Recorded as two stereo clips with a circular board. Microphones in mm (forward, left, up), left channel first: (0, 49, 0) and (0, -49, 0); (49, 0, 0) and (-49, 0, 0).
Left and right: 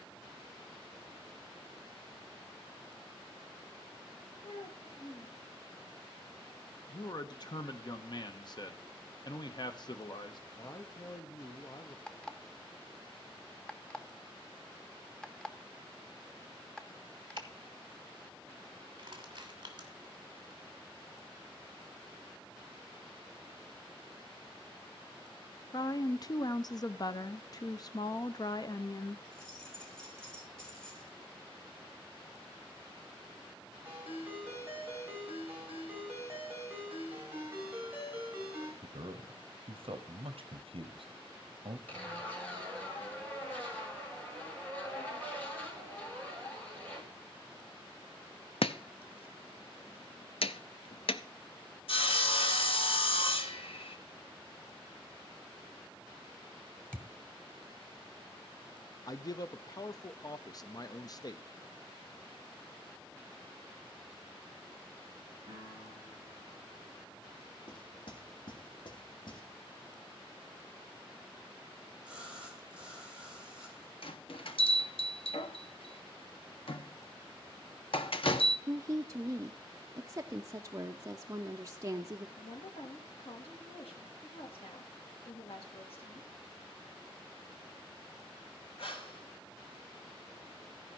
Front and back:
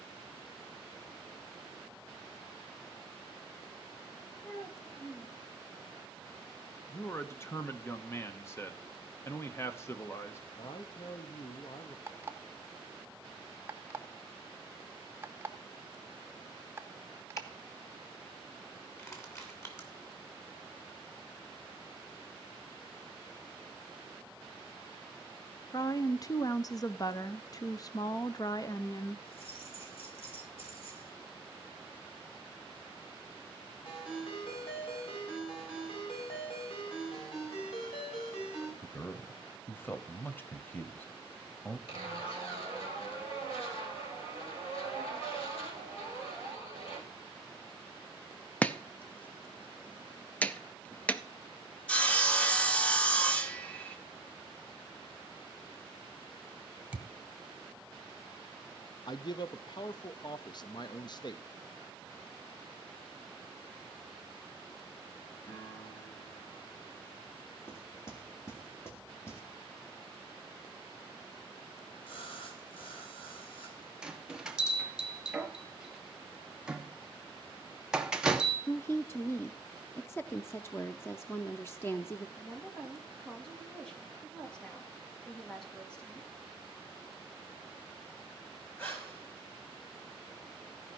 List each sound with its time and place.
4.4 s a child speaking: 65° left, 1.6 m
6.9 s a man speaking: 60° left, 1.1 m
10.6 s a man speaking: 35° left, 1.0 m
12.1 s an alarm clock: 160° left, 0.7 m
17.4 s a finger snap: 55° right, 1.5 m
19.0 s crushing: 55° right, 2.5 m
25.7 s a woman speaking: 50° left, 0.6 m
29.2 s keys jangling: 10° left, 3.5 m
33.9 s a ringtone: 20° right, 3.5 m
38.8 s a man speaking: 70° right, 1.0 m
41.9 s a zipper: 15° left, 4.5 m
48.6 s chopping: 75° left, 0.6 m
51.9 s sawing: 75° left, 1.2 m
56.9 s a thud: 140° left, 1.5 m
59.1 s a man speaking: 40° left, 0.6 m
65.5 s a piano: 50° right, 7.5 m
67.7 s knocking: 60° left, 2 m
71.8 s a splash: 10° right, 3 m
74.0 s a bell: 100° left, 0.8 m
78.7 s a woman speaking: 50° right, 0.6 m
82.4 s a woman speaking: 80° left, 2.5 m
88.8 s breathing: 70° left, 4.5 m